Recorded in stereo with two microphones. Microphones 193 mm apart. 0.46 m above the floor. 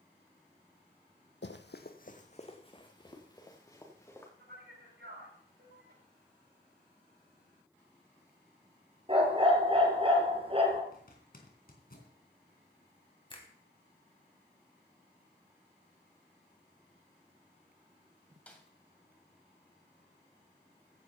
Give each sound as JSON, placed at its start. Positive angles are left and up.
{"t": 1.4, "sound": "running footsteps", "side_deg": 70, "distance_m": 1.0}
{"t": 4.4, "sound": "a man speaking", "side_deg": -75, "distance_m": 8.0}
{"t": 9.1, "sound": "a dog barking", "side_deg": -30, "distance_m": 2.5}
{"t": 10.9, "sound": "a zipper", "side_deg": 50, "distance_m": 3.0}
{"t": 13.3, "sound": "a finger snap", "side_deg": 25, "distance_m": 3.0}
{"t": 18.5, "sound": "a snare drum", "side_deg": 5, "distance_m": 2.0}